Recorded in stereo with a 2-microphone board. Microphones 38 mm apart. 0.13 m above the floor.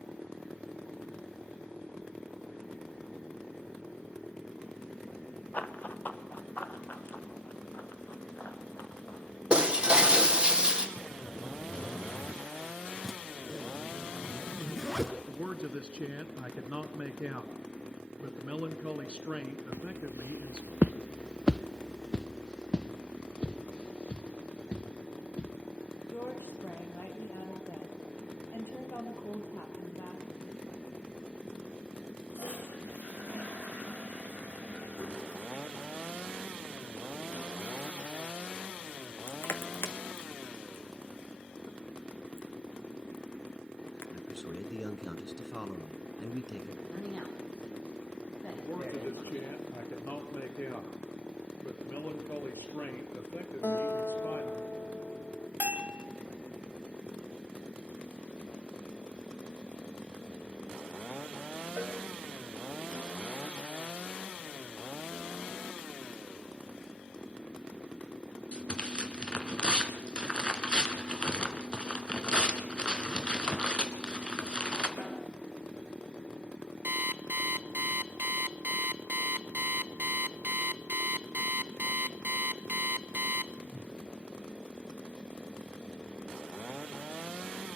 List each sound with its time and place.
5.5 s running footsteps: 45° left (ahead or behind), 1.4 m; by 9.2 s 70° left (ahead or behind), 4 m
9.5 s breaking glass: 25° right (ahead or behind), 2.5 m
11.0 s a zipper: 10° left (ahead or behind), 1.8 m
15.3 s a man speaking: 30° right (ahead or behind), 1.2 m
19.7 s footsteps: 85° right, 1.1 m; by 25.5 s 35° left (ahead or behind), 3 m
26.1 s a woman speaking: 70° left (ahead or behind), 3.5 m
32.3 s a toilet flushing: 80° left, 6.5 m
39.3 s crushing: 75° left (ahead or behind), 1.5 m
44.1 s a man speaking: 15° right (ahead or behind), 1.0 m
46.9 s a man speaking: 30° left (ahead or behind), 5.5 m
48.5 s a man speaking: 60° left (ahead or behind), 2.5 m
53.6 s a guitar: 65° left (ahead or behind), 1.0 m
55.6 s a bell: 45° right (ahead or behind), 1.8 m
61.8 s a cowbell: 80° left, 5.5 m
68.5 s tearing paper: 25° left (ahead or behind), 2.0 m
75.0 s a snare drum: 45° left (ahead or behind), 8 m
76.8 s an alarm clock: 60° right (ahead or behind), 0.8 m
83.6 s a whoosh: 30° right (ahead or behind), 2 m